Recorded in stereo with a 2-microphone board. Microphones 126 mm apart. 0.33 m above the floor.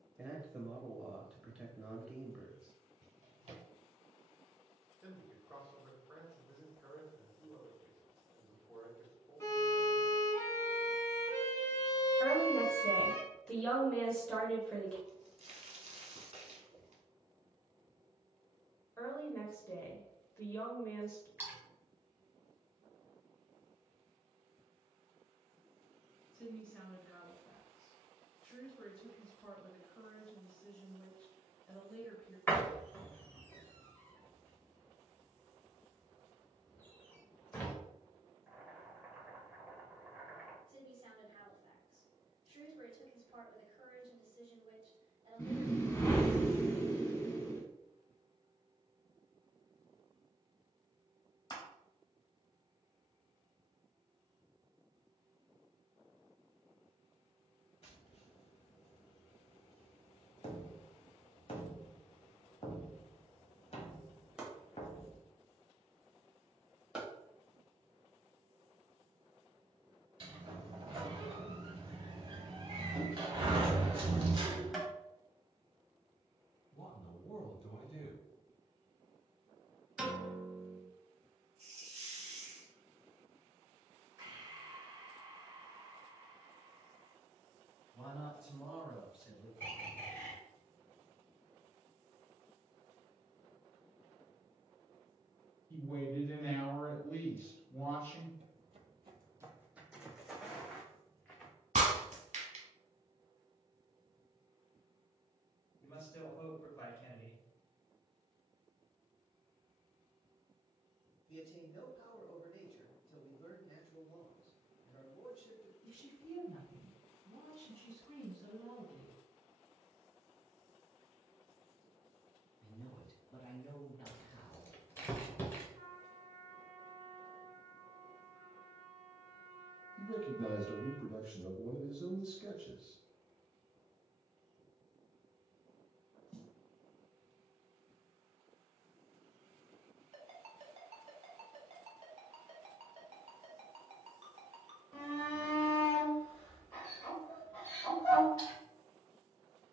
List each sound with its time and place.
0.2 s a man speaking: 5° right (ahead or behind), 1.0 m
3.0 s a drawer: 55° right (ahead or behind), 2.0 m
5.0 s a man speaking: 5° right (ahead or behind), 1.6 m
9.4 s a violin: 25° left (ahead or behind), 0.7 m
12.2 s a woman speaking: 10° left (ahead or behind), 0.9 m
15.1 s a crack: 65° right (ahead or behind), 0.9 m
19.0 s a woman speaking: 20° left (ahead or behind), 0.9 m
21.4 s a splash: 15° right (ahead or behind), 1.0 m
26.3 s a woman speaking: 5° left (ahead or behind), 1.2 m
32.5 s a door slam: 20° left (ahead or behind), 0.9 m
38.5 s boiling: 10° right (ahead or behind), 1.0 m
40.7 s a woman speaking: 45° right (ahead or behind), 1.9 m
45.4 s a whoosh: 20° left (ahead or behind), 0.9 m
51.5 s crushing: 35° left (ahead or behind), 1.1 m
57.8 s tapping: 55° left (ahead or behind), 1.0 m
64.4 s chopping: 5° right (ahead or behind), 1.2 m
70.2 s a sliding door: 45° right (ahead or behind), 0.6 m
74.7 s tapping: centre (ahead or behind), 1.1 m
76.7 s a man speaking: 55° left (ahead or behind), 1.4 m
80.0 s a piano: 5° right (ahead or behind), 0.8 m
81.6 s a hiss: 55° right (ahead or behind), 1.0 m
84.2 s breathing: 30° right (ahead or behind), 0.7 m
87.9 s a man speaking: 5° right (ahead or behind), 1.8 m
89.6 s a bird: 15° left (ahead or behind), 1.9 m
95.7 s a woman speaking: 20° left (ahead or behind), 1.2 m
98.4 s footsteps: 65° right (ahead or behind), 0.6 m; by 101.5 s 10° left (ahead or behind), 1.7 m
101.8 s breaking glass: 75° right (ahead or behind), 0.8 m
105.8 s a man speaking: 20° left (ahead or behind), 1.4 m
111.3 s a man speaking: 50° left (ahead or behind), 1.7 m
115.8 s a woman speaking: 50° right (ahead or behind), 1.6 m
122.6 s a man speaking: 25° left (ahead or behind), 1.8 m
124.1 s a rattle: 20° left (ahead or behind), 0.7 m
125.8 s a trumpet: 50° right (ahead or behind), 1.9 m
130.0 s a man speaking: 5° right (ahead or behind), 1.4 m
136.3 s a snare drum: 5° left (ahead or behind), 0.5 m
140.1 s a ringtone: 60° right (ahead or behind), 0.9 m
144.9 s a shout: 15° left (ahead or behind), 1.0 m
148.4 s a splash: 45° right (ahead or behind), 1.5 m